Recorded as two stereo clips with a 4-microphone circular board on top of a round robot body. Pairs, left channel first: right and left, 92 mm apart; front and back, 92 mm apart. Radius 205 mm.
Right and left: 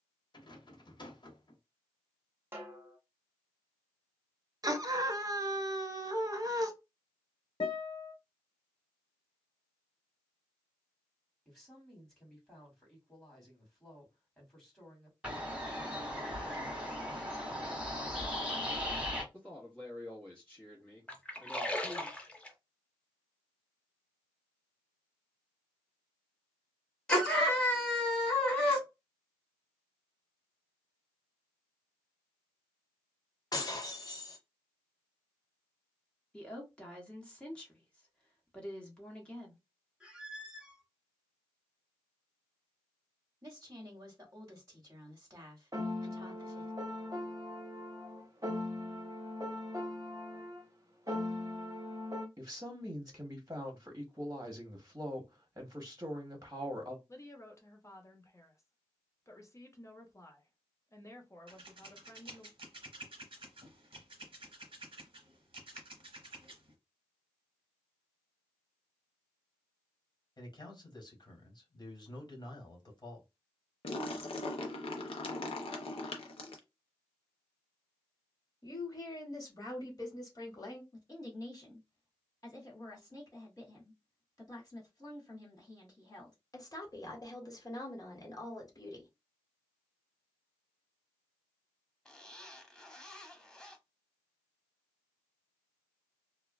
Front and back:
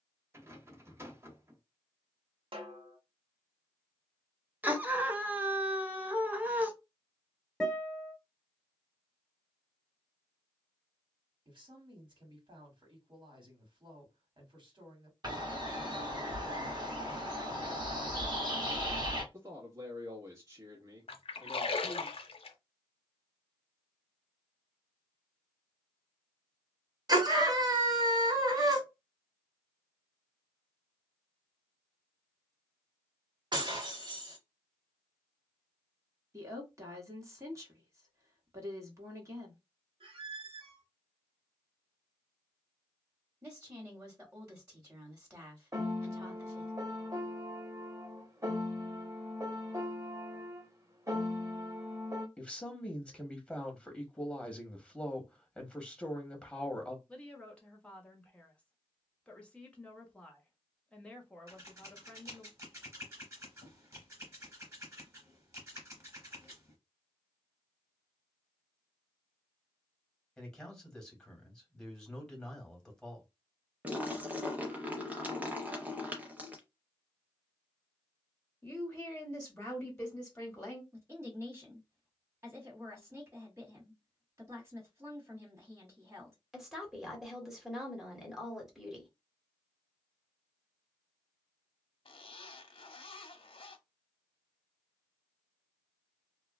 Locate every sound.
0.3 s a rattle: 120° right, 0.9 m
2.5 s a snare drum: 160° left, 0.9 m
4.6 s a scream: 115° left, 1.0 m
7.6 s a guitar: 85° right, 1.2 m
11.4 s a woman speaking: 165° right, 1.7 m
15.2 s a bird: 165° left, 1.6 m
19.3 s a man speaking: 155° right, 1.3 m
21.1 s a splash: 10° right, 0.6 m
27.1 s a scream: 165° right, 1.9 m
33.5 s breaking glass: 140° right, 0.6 m
36.3 s a woman speaking: 160° right, 1.6 m
40.0 s a squeak: 170° left, 1.0 m
43.4 s a woman speaking: 135° left, 1.4 m
45.7 s a piano: 135° left, 1.2 m
52.4 s a woman speaking: 75° left, 1.1 m
57.1 s a woman speaking: 70° right, 1.2 m
61.5 s scissors: 120° left, 0.9 m
65.8 s a finger snap: 15° right, 1.1 m
70.4 s a man speaking: 80° right, 1.6 m
73.8 s a splash: 105° right, 0.5 m
78.6 s a woman speaking: 75° right, 1.5 m
80.9 s a woman speaking: 130° right, 1.6 m
86.5 s a woman speaking: 95° right, 1.5 m
92.0 s a zipper: 5° right, 0.9 m